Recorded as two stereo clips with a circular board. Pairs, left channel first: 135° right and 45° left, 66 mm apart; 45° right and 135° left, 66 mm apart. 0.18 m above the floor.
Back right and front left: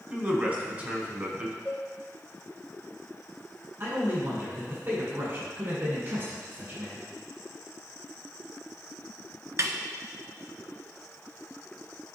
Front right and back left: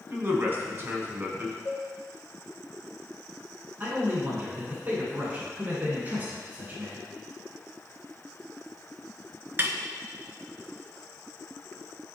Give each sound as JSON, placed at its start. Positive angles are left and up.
{"t": 0.1, "sound": "a man speaking", "azimuth_deg": 95, "distance_m": 1.5}
{"t": 1.6, "sound": "a cowbell", "azimuth_deg": -30, "distance_m": 2.5}
{"t": 3.8, "sound": "a man speaking", "azimuth_deg": 80, "distance_m": 2.0}
{"t": 9.6, "sound": "a snare drum", "azimuth_deg": 85, "distance_m": 0.6}